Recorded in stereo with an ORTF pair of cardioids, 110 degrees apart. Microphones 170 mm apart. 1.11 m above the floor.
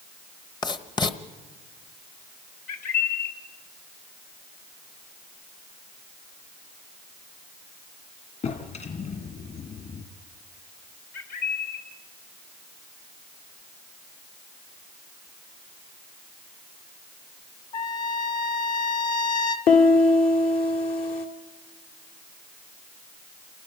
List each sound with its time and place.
0.6 s writing: 25° left, 1.0 m
2.7 s a bird: 55° left, 2.5 m
8.4 s a drawer: 45° left, 4 m
11.1 s a bird: 65° left, 2.5 m
17.7 s a trumpet: 50° left, 1.5 m
19.7 s a piano: 60° left, 2.0 m